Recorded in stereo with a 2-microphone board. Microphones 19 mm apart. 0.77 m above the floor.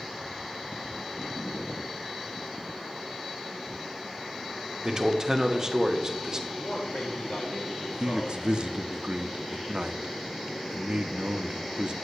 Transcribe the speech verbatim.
They told ten other stories at this point. Felix visited the grave at night and made known his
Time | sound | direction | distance
4.8 | a man speaking | 30° right (ahead or behind) | 1.0 m
6.6 | a man speaking | 75° left (ahead or behind) | 2.5 m
8.0 | a man speaking | 55° right (ahead or behind) | 0.6 m